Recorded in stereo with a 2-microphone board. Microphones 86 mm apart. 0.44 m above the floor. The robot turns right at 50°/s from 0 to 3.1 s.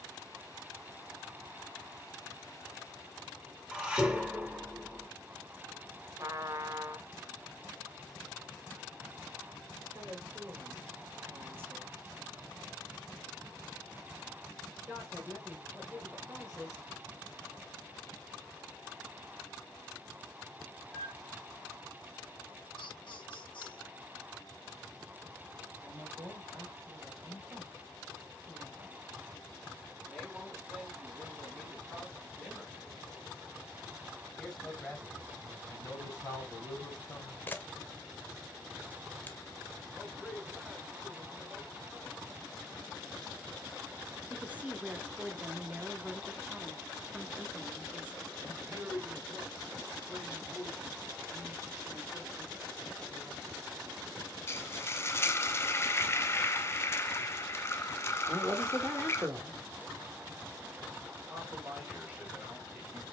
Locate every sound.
3.7 s dishes clattering: 10° right (ahead or behind), 1.0 m
6.2 s a trumpet: 40° right (ahead or behind), 0.6 m
9.9 s a woman speaking: 30° right (ahead or behind), 2 m
14.9 s a woman speaking: 10° right (ahead or behind), 1.6 m
20.9 s a flute: 5° left (ahead or behind), 3 m
22.8 s laughter: 75° left (ahead or behind), 3 m
25.8 s a woman speaking: 35° right (ahead or behind), 2.5 m
30.1 s a woman speaking: 5° right (ahead or behind), 3.5 m
34.4 s a man speaking: centre (ahead or behind), 4 m
35.7 s a man speaking: 30° left (ahead or behind), 3 m
37.5 s a camera shutter: 20° left (ahead or behind), 0.8 m
39.9 s a man speaking: centre (ahead or behind), 1.3 m
44.3 s a woman speaking: 15° right (ahead or behind), 0.9 m
48.5 s a man speaking: 20° right (ahead or behind), 3 m
54.5 s frying: 30° left (ahead or behind), 0.7 m
58.3 s a man speaking: 30° right (ahead or behind), 0.8 m
61.3 s a man speaking: 20° right (ahead or behind), 2.5 m